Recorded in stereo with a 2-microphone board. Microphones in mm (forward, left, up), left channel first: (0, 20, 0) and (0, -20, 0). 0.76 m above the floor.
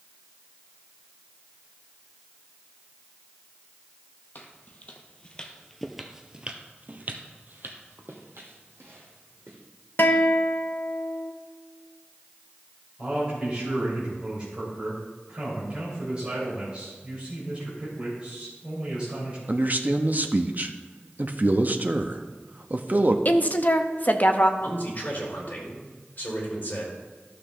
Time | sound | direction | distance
4.3 | footsteps | 45° left (ahead or behind) | 1.6 m
10.0 | a guitar | 65° left (ahead or behind) | 0.9 m
13.0 | a man speaking | 25° right (ahead or behind) | 3.5 m
19.5 | a man speaking | 45° right (ahead or behind) | 0.7 m
23.2 | a woman speaking | 45° left (ahead or behind) | 0.7 m
24.6 | a man speaking | 40° left (ahead or behind) | 3.5 m